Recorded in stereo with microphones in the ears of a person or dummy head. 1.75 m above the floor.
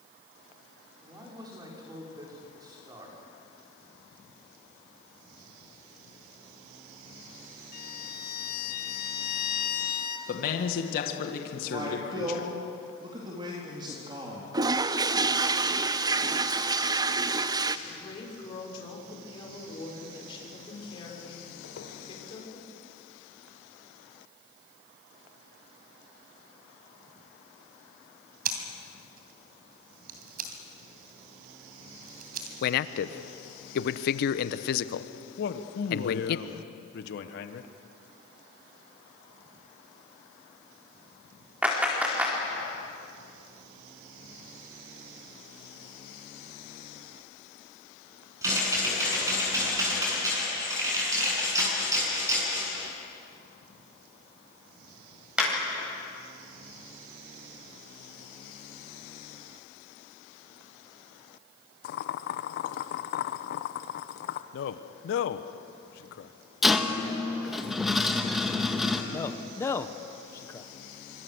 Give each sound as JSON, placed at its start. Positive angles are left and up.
{"t": 1.0, "sound": "a man speaking", "side_deg": -20, "distance_m": 5.0}
{"t": 7.7, "sound": "a violin", "side_deg": 55, "distance_m": 3.0}
{"t": 10.3, "sound": "a man speaking", "side_deg": 55, "distance_m": 1.9}
{"t": 11.7, "sound": "a man speaking", "side_deg": -30, "distance_m": 3.5}
{"t": 14.5, "sound": "a toilet flushing", "side_deg": -20, "distance_m": 0.6}
{"t": 17.9, "sound": "a woman speaking", "side_deg": 30, "distance_m": 6.0}
{"t": 21.6, "sound": "a squeak", "side_deg": 65, "distance_m": 4.0}
{"t": 28.4, "sound": "scissors", "side_deg": -50, "distance_m": 3.0}
{"t": 32.6, "sound": "a man speaking", "side_deg": 60, "distance_m": 0.9}
{"t": 35.4, "sound": "a man speaking", "side_deg": 65, "distance_m": 1.7}
{"t": 41.6, "sound": "a clap", "side_deg": -5, "distance_m": 4.0}
{"t": 48.4, "sound": "typing on a keyboard", "side_deg": -20, "distance_m": 9.5}
{"t": 55.4, "sound": "a clap", "side_deg": -10, "distance_m": 9.0}
{"t": 61.8, "sound": "boiling", "side_deg": 60, "distance_m": 0.9}
{"t": 64.5, "sound": "a man speaking", "side_deg": 70, "distance_m": 1.1}
{"t": 66.6, "sound": "a rattle", "side_deg": 0, "distance_m": 1.8}
{"t": 69.1, "sound": "a man speaking", "side_deg": 15, "distance_m": 1.2}